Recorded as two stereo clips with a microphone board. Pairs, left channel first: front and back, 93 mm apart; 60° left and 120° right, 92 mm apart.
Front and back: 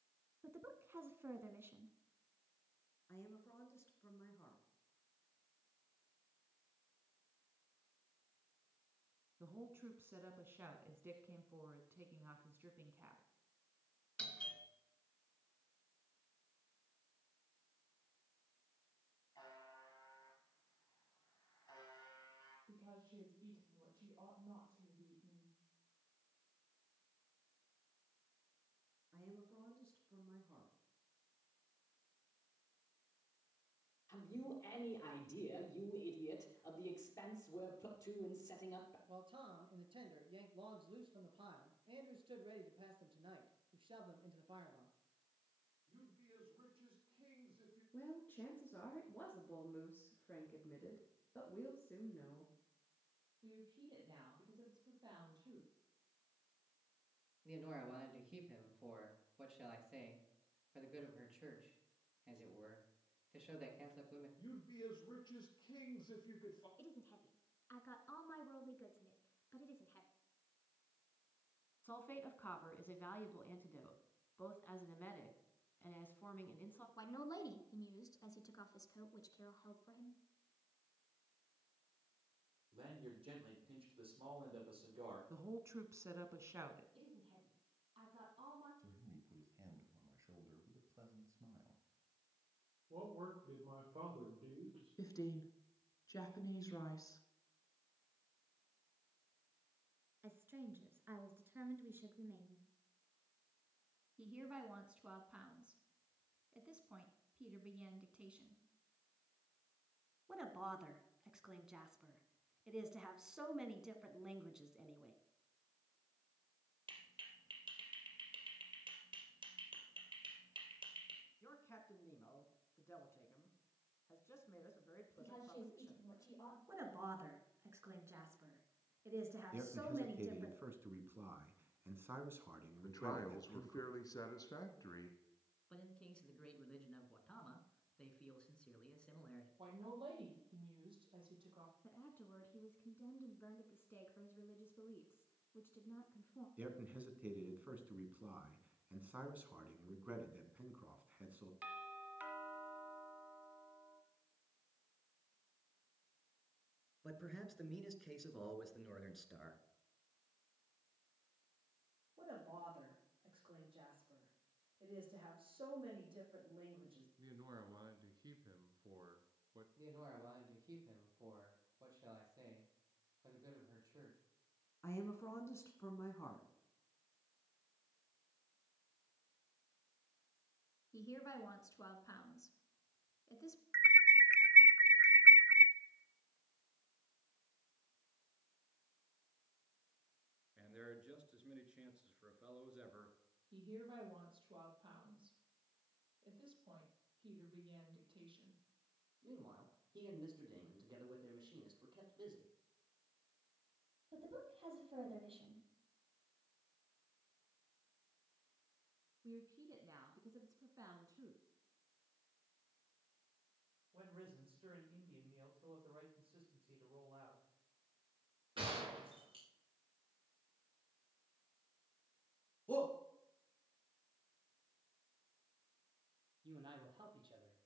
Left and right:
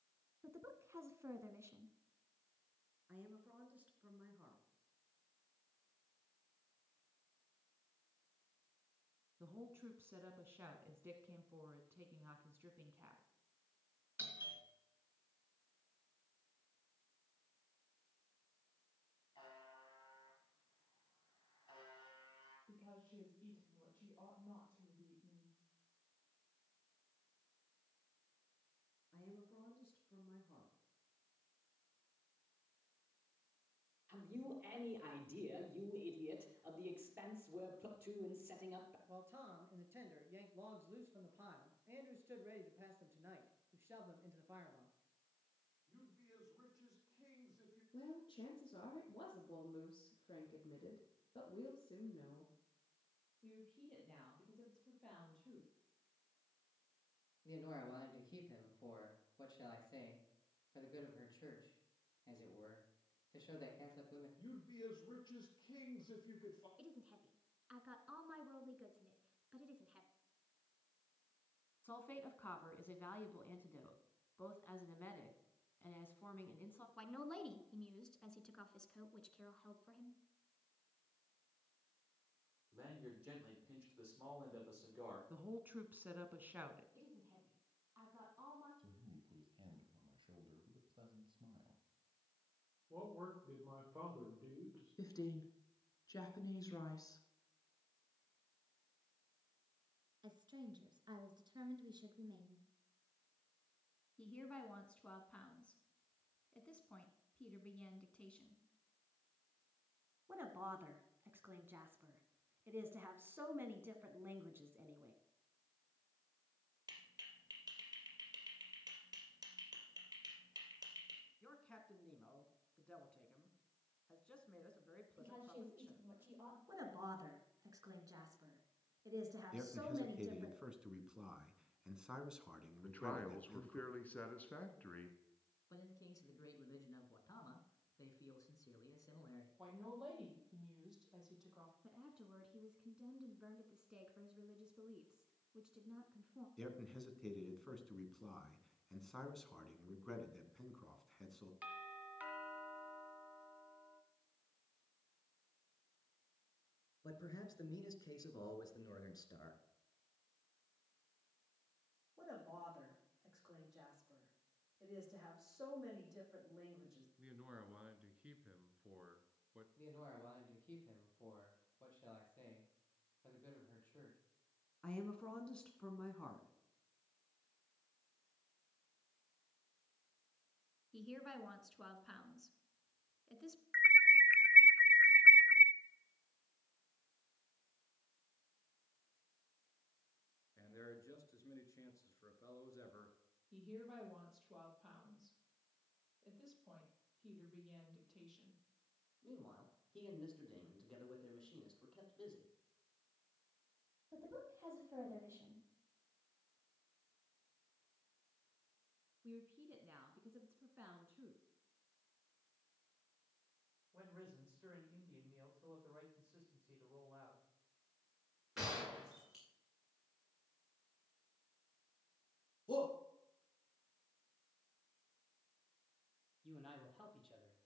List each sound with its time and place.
0.4 s a woman speaking: 140° right, 1.1 m
3.1 s a woman speaking: 55° right, 2.5 m
9.4 s a woman speaking: 145° right, 1.3 m
14.2 s a doorbell: 70° right, 2.5 m
19.4 s a buzzer: 35° left, 4 m
22.7 s a woman speaking: 130° left, 5 m
29.1 s a woman speaking: 120° left, 2.5 m
34.1 s a man speaking: 50° right, 3.5 m
39.1 s a man speaking: straight behind, 2.5 m
45.9 s a man speaking: 155° left, 8.5 m
47.9 s a woman speaking: 70° left, 2 m
53.4 s a woman speaking: 140° left, 4 m
57.5 s a man speaking: 105° left, 3.5 m
64.4 s a man speaking: 30° left, 3.5 m
66.8 s a woman speaking: 50° right, 1.5 m
71.8 s a woman speaking: 35° left, 1.5 m
77.0 s a woman speaking: 20° right, 1.4 m
82.7 s a man speaking: 165° left, 6.5 m
85.3 s a woman speaking: 165° right, 1.2 m
86.9 s a woman speaking: 175° left, 5.5 m
88.8 s a man speaking: 125° right, 2 m
92.9 s a man speaking: 165° left, 6 m
95.0 s a woman speaking: 30° left, 1.7 m
100.2 s a woman speaking: 120° right, 1.7 m
104.2 s a woman speaking: 120° left, 1.2 m
110.3 s a woman speaking: 100° right, 1.2 m
116.9 s a clap: 160° right, 3 m
121.4 s a man speaking: 10° right, 1.8 m
125.2 s a woman speaking: 55° right, 4 m
126.7 s a woman speaking: 135° right, 2 m
129.5 s a man speaking: 170° left, 1.2 m
132.8 s a man speaking: 5° right, 1.4 m
135.7 s a man speaking: 75° left, 1.6 m
139.6 s a woman speaking: 155° left, 4.5 m
141.8 s a woman speaking: 45° right, 1.3 m
146.6 s a man speaking: 145° left, 1.6 m
151.6 s a doorbell: 145° right, 1.9 m
157.0 s a man speaking: 90° left, 1.7 m
162.2 s a woman speaking: 155° left, 7 m
167.2 s a man speaking: 170° left, 1.5 m
169.8 s a man speaking: 130° left, 4.5 m
174.8 s a woman speaking: 10° right, 1.4 m
180.9 s a woman speaking: 25° right, 1.4 m
183.7 s an alarm: 170° right, 0.9 m
190.6 s a man speaking: 105° left, 1.9 m
193.5 s a woman speaking: 155° left, 5.5 m
199.2 s a man speaking: 145° left, 4.5 m
204.1 s a woman speaking: 175° left, 5 m
209.2 s a woman speaking: 170° right, 1.3 m
213.9 s a man speaking: 165° left, 7 m
218.6 s a gunshot: 155° left, 7 m
222.7 s a shout: 70° left, 3 m
226.4 s a man speaking: 150° left, 4 m